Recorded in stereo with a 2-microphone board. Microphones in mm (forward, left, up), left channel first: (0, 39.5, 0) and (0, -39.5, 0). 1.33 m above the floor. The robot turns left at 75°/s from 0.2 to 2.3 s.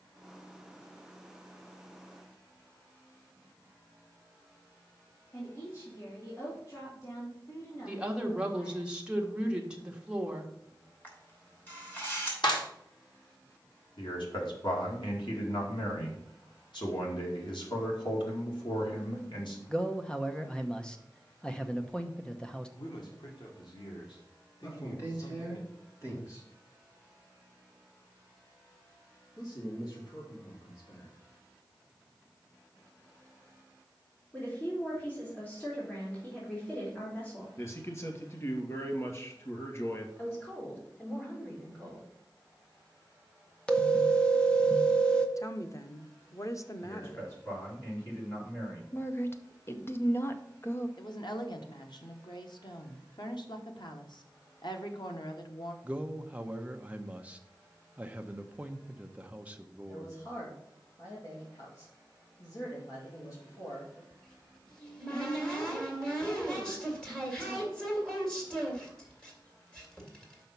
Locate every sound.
5.3 s a woman speaking: 45° left (ahead or behind), 2.5 m
7.8 s a woman speaking: 10° right (ahead or behind), 1.4 m
11.0 s a camera shutter: 25° left (ahead or behind), 3 m
12.4 s a clap: 75° left (ahead or behind), 1.6 m
14.0 s a man speaking: 80° left, 2 m
19.7 s a man speaking: 10° left (ahead or behind), 0.8 m
22.8 s a man speaking: 70° left (ahead or behind), 1.5 m
24.6 s a man speaking: 45° left (ahead or behind), 3 m
29.4 s a man speaking: 55° left (ahead or behind), 3 m
34.3 s a woman speaking: 20° left (ahead or behind), 3 m
37.6 s a man speaking: 40° left (ahead or behind), 1.9 m
40.2 s a woman speaking: 25° left (ahead or behind), 3.5 m
43.7 s a phone ringing: 15° left (ahead or behind), 0.8 m
45.4 s a woman speaking: 40° left (ahead or behind), 0.7 m
46.8 s a man speaking: 35° left (ahead or behind), 4.5 m
48.9 s a woman speaking: 30° left (ahead or behind), 0.8 m
51.0 s a woman speaking: 70° left (ahead or behind), 1.1 m
55.8 s a man speaking: 15° right (ahead or behind), 0.7 m
59.9 s a man speaking: 50° left (ahead or behind), 2.5 m
64.1 s a cupboard door: 10° left (ahead or behind), 2.5 m